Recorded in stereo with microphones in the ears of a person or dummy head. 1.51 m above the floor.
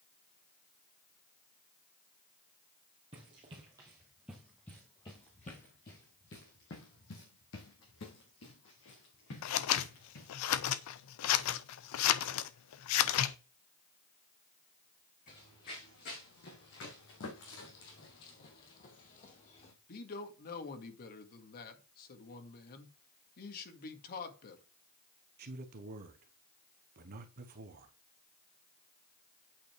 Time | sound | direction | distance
3.1 | running footsteps | 25° right (ahead or behind) | 2.5 m
9.4 | scissors | 75° left (ahead or behind) | 0.6 m
15.3 | running footsteps | 45° left (ahead or behind) | 4.5 m
19.9 | a man speaking | 50° left (ahead or behind) | 1.8 m
25.4 | a man speaking | 50° right (ahead or behind) | 1.0 m